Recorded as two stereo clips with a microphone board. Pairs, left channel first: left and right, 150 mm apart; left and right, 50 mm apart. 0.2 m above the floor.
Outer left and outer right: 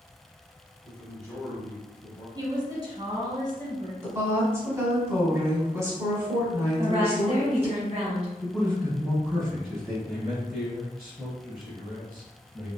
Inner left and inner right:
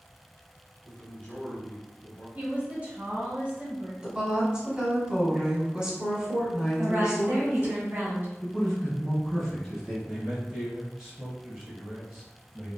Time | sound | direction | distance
0.8 | a man speaking | 20° left (ahead or behind) | 1.1 m
2.4 | a woman speaking | 30° right (ahead or behind) | 1.7 m
4.0 | a woman speaking | 20° right (ahead or behind) | 1.2 m
6.8 | a woman speaking | 45° right (ahead or behind) | 1.4 m
8.4 | a man speaking | 5° left (ahead or behind) | 1.3 m
10.1 | a man speaking | 15° right (ahead or behind) | 1.2 m